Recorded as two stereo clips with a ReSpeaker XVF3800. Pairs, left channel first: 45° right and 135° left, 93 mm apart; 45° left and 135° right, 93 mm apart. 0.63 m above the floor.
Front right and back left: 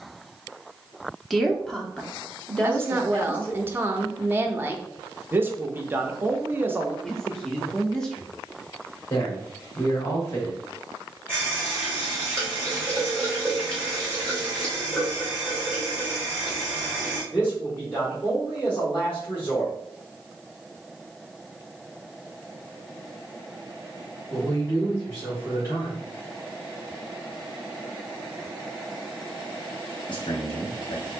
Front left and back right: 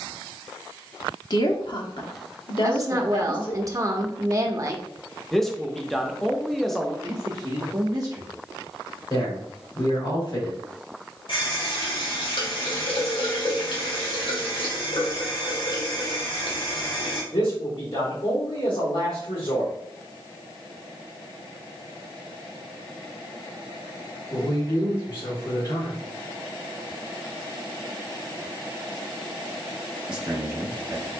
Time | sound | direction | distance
1.3 | a woman speaking | 45° left | 0.8 m
2.6 | a woman speaking | 170° right | 0.8 m
5.3 | a man speaking | 130° left | 0.7 m
7.0 | a man speaking | 125° right | 0.8 m
9.1 | a man speaking | 10° left | 2.5 m
11.3 | a running tap | 30° left | 2 m
17.3 | a man speaking | 25° left | 1.9 m
24.3 | a man speaking | 15° left | 1.8 m
30.1 | a man speaking | 60° right | 1.0 m